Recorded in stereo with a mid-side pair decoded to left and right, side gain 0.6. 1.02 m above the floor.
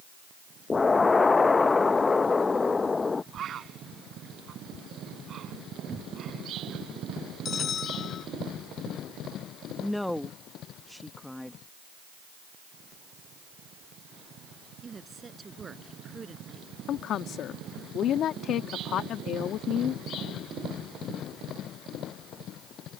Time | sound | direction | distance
0.7 | an explosion | 20° left | ?
3.3 | a bird | 45° right | ?
5.9 | a cupboard door | 35° right | ?
7.5 | a bell | 45° left | ?
9.8 | a woman speaking | 5° left | ?
14.8 | a woman speaking | 25° right | ?
16.9 | a woman speaking | 55° left | ?